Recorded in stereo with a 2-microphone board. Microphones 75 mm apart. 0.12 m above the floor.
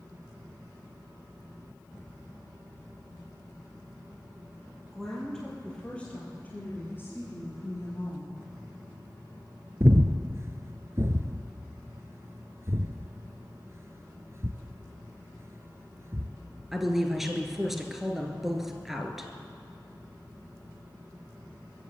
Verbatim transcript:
Graham took the first opportunity speaking from them all. I believe I shall be forced to call them both out.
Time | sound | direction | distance
4.9 | a woman speaking | 5° left (ahead or behind) | 4.5 m
9.8 | breathing | 40° right (ahead or behind) | 0.9 m
16.7 | a woman speaking | 5° right (ahead or behind) | 1.9 m